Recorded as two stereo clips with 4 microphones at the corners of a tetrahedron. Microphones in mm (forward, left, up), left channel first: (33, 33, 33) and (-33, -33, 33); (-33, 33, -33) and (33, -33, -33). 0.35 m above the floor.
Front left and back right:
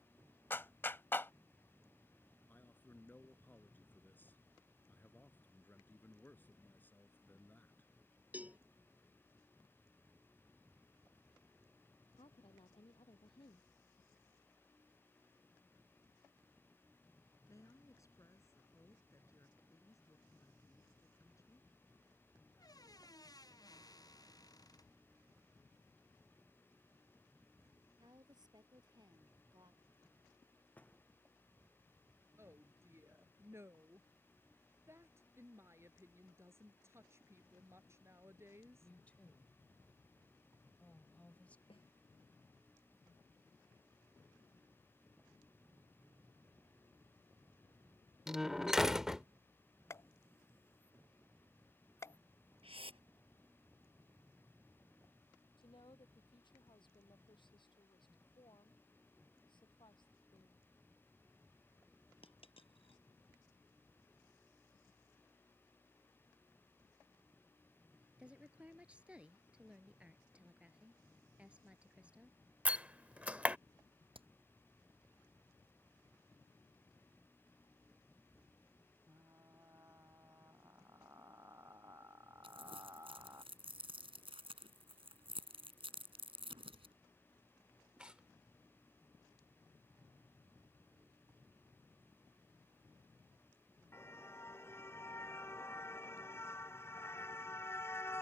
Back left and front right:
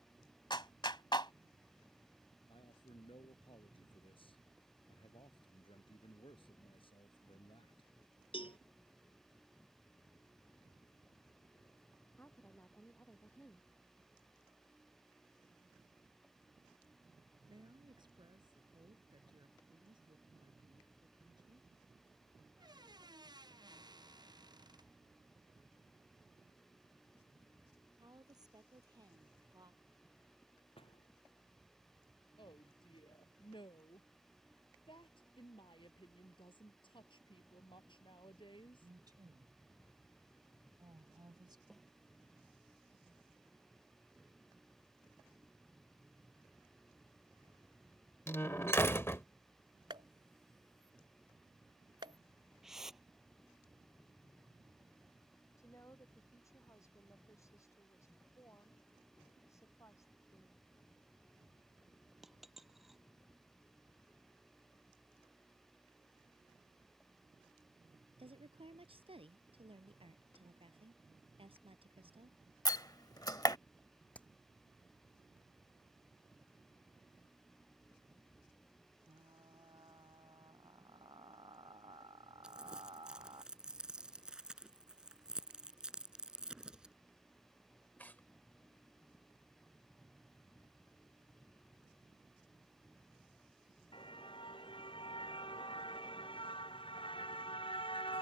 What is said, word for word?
I offer no apology for this. I have often dreamt even worse of myself than that. How could I love any other but him? May I express a hope that you are pleased with my beautiful country? How the speckled hen walked. Oh dear, no. That, in my opinion, doesn't touch people much nowadays. Me too. Oh, all this good. To know that the future husband of her sister was warm sufficed the queen. Does it require much study to learn the art of telegraphing? Asked Monte Cristo.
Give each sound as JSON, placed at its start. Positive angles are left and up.
{"t": 0.5, "sound": "a clap", "azimuth_deg": 110}
{"t": 2.5, "sound": "a man speaking", "azimuth_deg": 115}
{"t": 8.3, "sound": "a cowbell", "azimuth_deg": 150}
{"t": 12.2, "sound": "a woman speaking", "azimuth_deg": 65}
{"t": 17.5, "sound": "a woman speaking", "azimuth_deg": -10}
{"t": 22.6, "sound": "a squeak", "azimuth_deg": 0}
{"t": 28.0, "sound": "a woman speaking", "azimuth_deg": -90}
{"t": 30.8, "sound": "a door slam", "azimuth_deg": 120}
{"t": 32.4, "sound": "a woman speaking", "azimuth_deg": 165}
{"t": 38.8, "sound": "a woman speaking", "azimuth_deg": -25}
{"t": 41.7, "sound": "a snare drum", "azimuth_deg": 50}
{"t": 48.3, "sound": "a door slam", "azimuth_deg": 145}
{"t": 49.9, "sound": "a pop", "azimuth_deg": -15}
{"t": 52.6, "sound": "a whoosh", "azimuth_deg": -130}
{"t": 55.6, "sound": "a woman speaking", "azimuth_deg": 75}
{"t": 62.2, "sound": "a dropped coin", "azimuth_deg": 40}
{"t": 68.2, "sound": "a woman speaking", "azimuth_deg": -55}
{"t": 72.7, "sound": "a door slam", "azimuth_deg": 155}
{"t": 74.2, "sound": "hammering", "azimuth_deg": -150}
{"t": 79.1, "sound": "frying", "azimuth_deg": -75}
{"t": 82.4, "sound": "crumpling", "azimuth_deg": -125}
{"t": 88.0, "sound": "tearing paper", "azimuth_deg": 165}
{"t": 93.9, "sound": "a car horn", "azimuth_deg": 110}